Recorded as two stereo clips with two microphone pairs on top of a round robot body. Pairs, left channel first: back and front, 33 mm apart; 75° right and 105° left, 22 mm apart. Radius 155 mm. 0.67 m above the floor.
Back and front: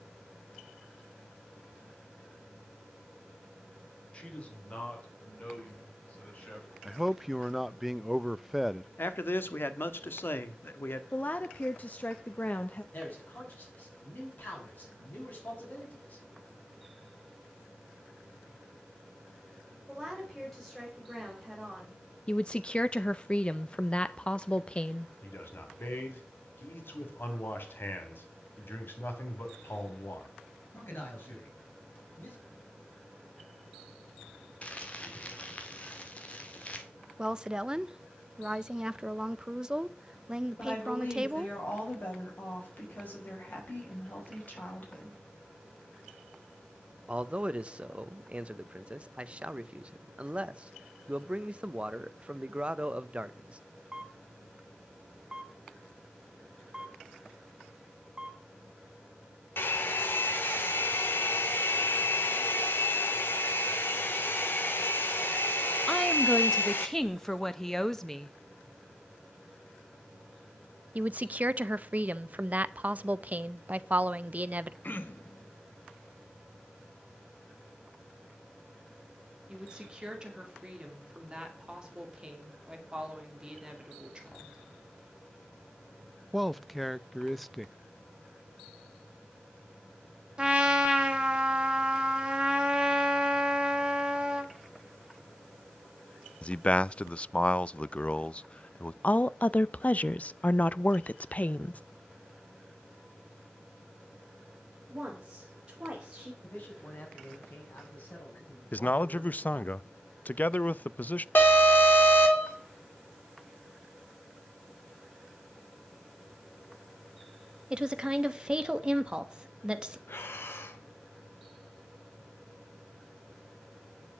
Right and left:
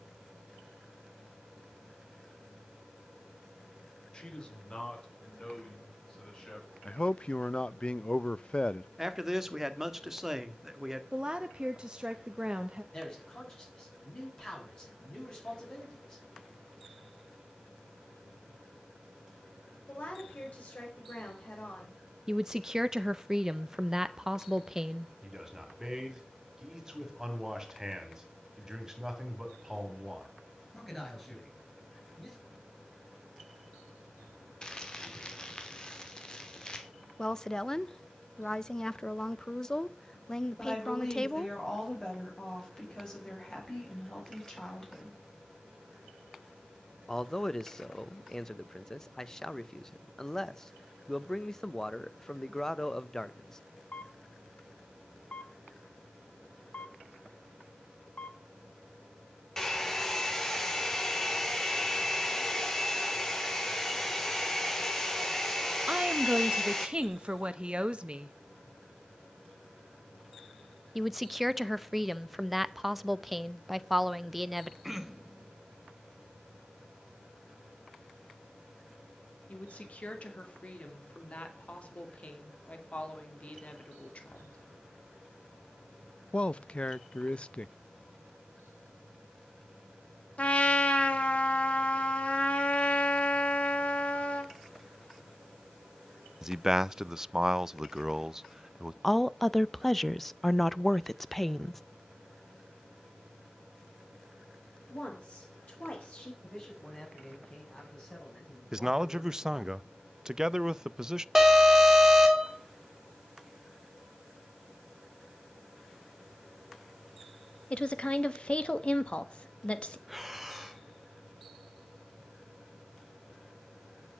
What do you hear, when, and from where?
4.1 s a man speaking: 125° right, 3 m; by 6.8 s 130° right, 7 m
6.8 s a man speaking: 85° right, 0.6 m
9.0 s a man speaking: straight behind, 1.5 m
11.1 s a woman speaking: 150° left, 1.0 m
12.9 s a man speaking: 135° right, 7 m
19.9 s a woman speaking: 95° right, 3.5 m
22.3 s a woman speaking: 155° left, 0.8 m
25.2 s a man speaking: 175° left, 3.5 m
30.7 s a man speaking: 160° right, 7.5 m
34.6 s crumpling: 130° right, 2.5 m
37.2 s a woman speaking: 50° right, 0.8 m
40.6 s a woman speaking: 140° right, 6 m
47.1 s a man speaking: 25° right, 0.9 m
53.9 s a camera shutter: 75° right, 1.1 m
59.6 s a hair dryer: 150° right, 0.6 m
65.9 s a woman speaking: 105° left, 1.4 m
71.0 s a woman speaking: 20° left, 0.9 m
74.8 s throat clearing: 175° right, 1.3 m
79.5 s a woman speaking: 65° right, 2.5 m
86.3 s a man speaking: 95° right, 0.6 m
90.4 s a trumpet: 65° right, 1.7 m
96.4 s a man speaking: 160° left, 0.5 m
99.0 s a woman speaking: 155° right, 0.6 m
104.9 s a woman speaking: 65° right, 3.5 m
106.4 s a man speaking: 135° right, 6.5 m
108.7 s a man speaking: 165° left, 0.6 m
111.3 s an alarm: straight behind, 3 m
117.7 s a woman speaking: 60° right, 1.5 m
120.1 s breathing: 175° right, 0.8 m